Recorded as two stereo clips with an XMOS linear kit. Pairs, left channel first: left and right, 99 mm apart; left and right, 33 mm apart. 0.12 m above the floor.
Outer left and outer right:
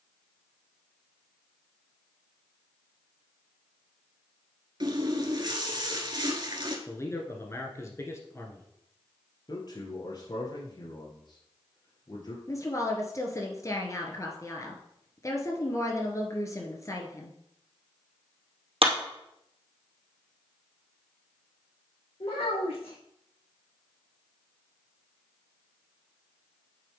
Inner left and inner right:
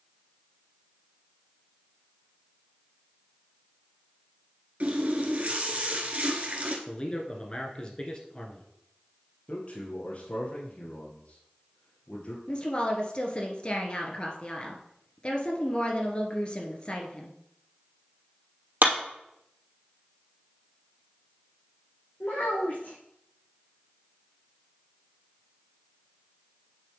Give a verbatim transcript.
The leader of America's biggest army. So too are starving Hurons. Were dr- Mister Waller was still sitting staring out across the aisle. There was something more than a little gruesome in the sight of him. Mouse!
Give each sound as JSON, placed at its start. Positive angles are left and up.
{"t": 4.8, "sound": "a running tap", "side_deg": -45, "distance_m": 1.2}
{"t": 6.9, "sound": "a man speaking", "side_deg": 25, "distance_m": 1.3}
{"t": 9.5, "sound": "a man speaking", "side_deg": 40, "distance_m": 2.0}
{"t": 12.5, "sound": "a woman speaking", "side_deg": 30, "distance_m": 1.6}
{"t": 18.8, "sound": "a clap", "side_deg": -70, "distance_m": 2.5}
{"t": 22.2, "sound": "a child speaking", "side_deg": 65, "distance_m": 4.5}